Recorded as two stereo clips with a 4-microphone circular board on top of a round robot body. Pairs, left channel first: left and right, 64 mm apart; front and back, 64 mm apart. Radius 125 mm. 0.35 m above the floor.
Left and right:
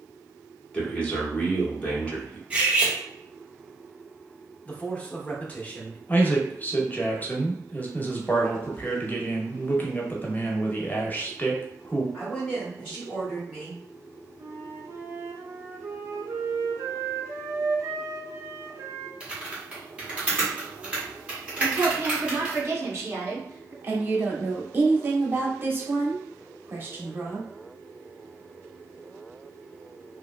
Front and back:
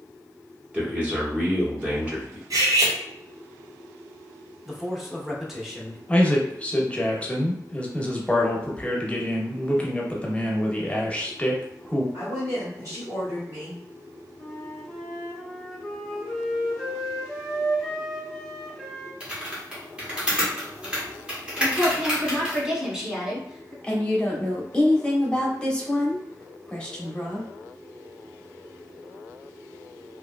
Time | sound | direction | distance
0.7 | a man speaking | 140° left | 1.4 m
2.5 | cutlery clinking | 160° right | 1.2 m
4.7 | a man speaking | 100° left | 1.0 m
6.1 | a man speaking | 55° left | 0.9 m
12.1 | a woman speaking | straight behind | 1.9 m
14.4 | a flute | 90° right | 0.8 m
19.2 | typing on a keyboard | 130° right | 1.4 m
21.6 | a woman speaking | 105° right | 1.5 m
23.8 | a woman speaking | 65° right | 1.1 m